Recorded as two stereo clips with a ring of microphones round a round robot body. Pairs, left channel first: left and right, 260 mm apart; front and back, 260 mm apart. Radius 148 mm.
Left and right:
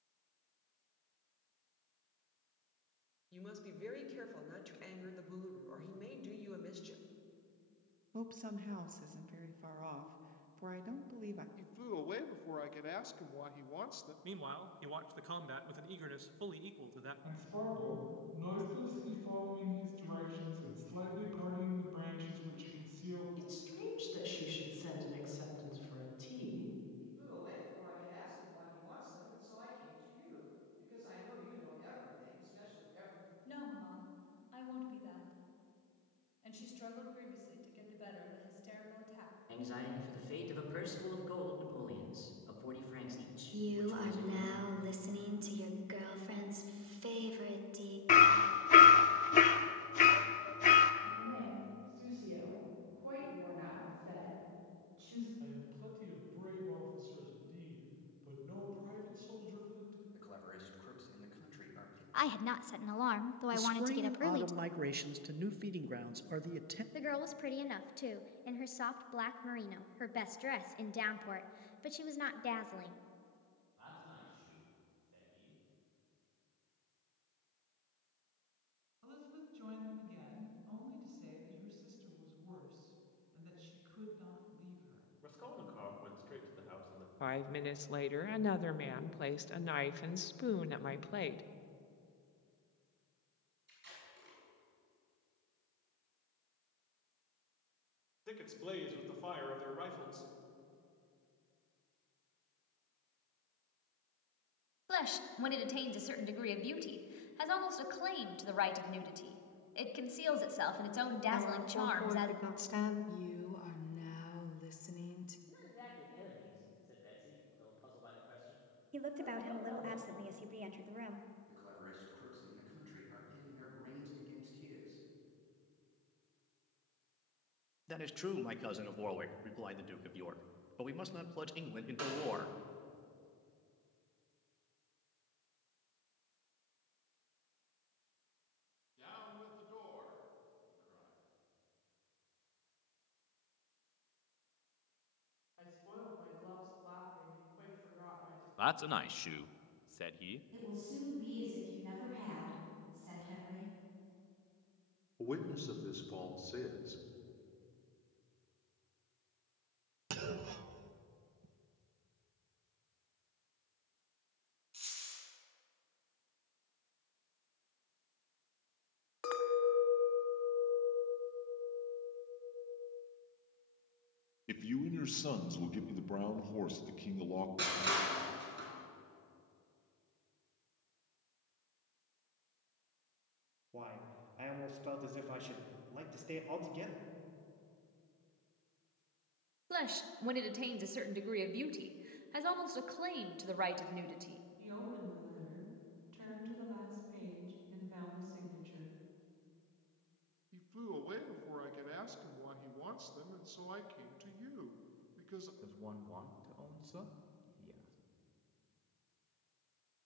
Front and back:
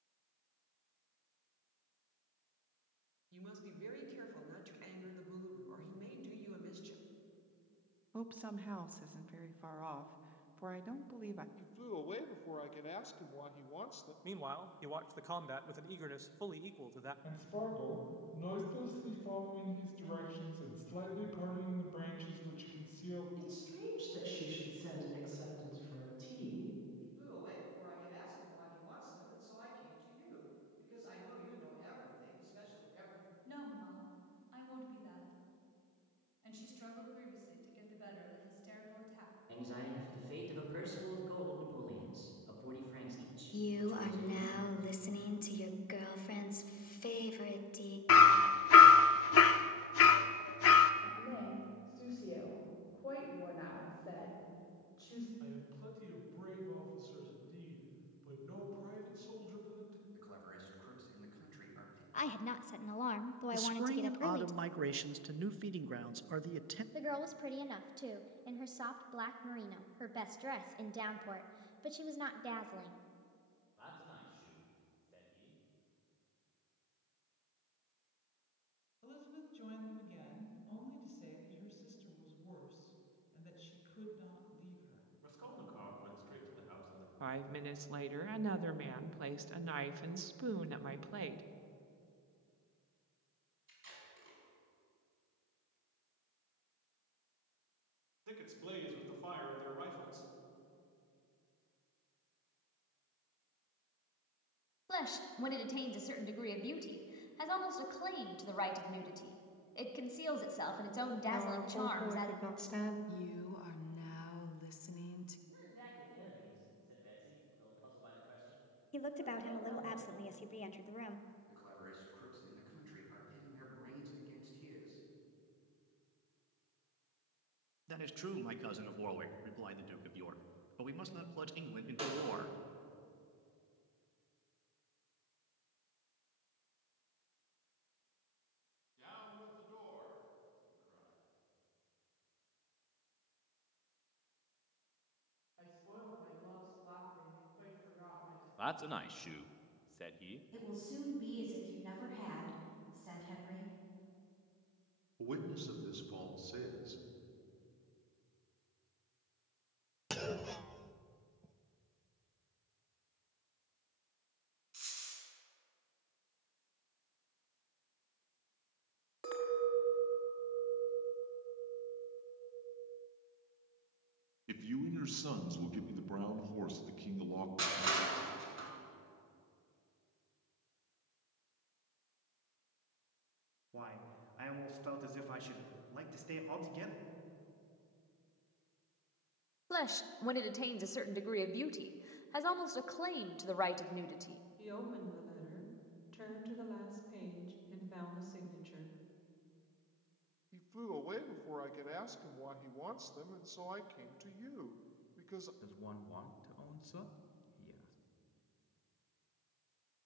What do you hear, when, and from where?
3.3 s a woman speaking: straight behind, 3 m
8.1 s a woman speaking: 100° right, 1.0 m
11.6 s a man speaking: 55° left, 0.7 m
14.2 s a man speaking: 105° right, 0.8 m
17.2 s a man speaking: 60° right, 5.5 m
23.4 s a woman speaking: 130° left, 7 m
27.0 s a man speaking: 135° right, 5.5 m
33.5 s a woman speaking: 155° left, 4 m
39.5 s a man speaking: 130° left, 4 m
43.5 s a woman speaking: 55° right, 1.6 m
48.1 s hammering: 30° left, 0.5 m
51.0 s a woman speaking: 75° right, 4 m
55.4 s a man speaking: 150° right, 4.5 m
60.1 s a man speaking: 155° left, 4 m
62.1 s a woman speaking: 60° left, 0.5 m
63.5 s a man speaking: 140° right, 0.7 m
66.9 s a woman speaking: 115° left, 0.8 m
73.8 s a man speaking: 95° right, 3.5 m
79.0 s a woman speaking: 65° right, 4 m
85.2 s a man speaking: 175° left, 4 m
87.2 s a woman speaking: 140° left, 0.8 m
93.7 s tape being pulled: 140° right, 6 m
98.3 s a man speaking: straight behind, 3.5 m
104.9 s a woman speaking: 75° left, 1.3 m
111.3 s a woman speaking: 85° left, 1.3 m
113.1 s a woman speaking: 30° left, 0.7 m
115.5 s a man speaking: 170° left, 3 m
118.9 s a woman speaking: 45° right, 1.0 m
121.5 s a man speaking: 155° right, 7 m
127.9 s a man speaking: straight behind, 1.2 m
132.0 s a snare drum: 110° right, 3 m
139.0 s a man speaking: 160° left, 6.5 m
145.6 s a woman speaking: 125° left, 4 m
148.6 s a man speaking: 90° left, 0.5 m
150.5 s a woman speaking: 100° right, 5.5 m
155.2 s a man speaking: 170° left, 2 m
160.1 s a clunk: 90° right, 0.5 m
164.7 s a dropped coin: 160° right, 5.5 m
169.2 s a clink: 110° left, 1.1 m
174.5 s a man speaking: 150° left, 1.2 m
177.6 s crushing: 140° right, 3.5 m
183.7 s a man speaking: 150° right, 2 m
189.7 s a woman speaking: 70° right, 0.8 m
194.6 s a woman speaking: 90° right, 3 m
200.5 s a man speaking: 105° right, 1.1 m
205.6 s a man speaking: 25° right, 1.0 m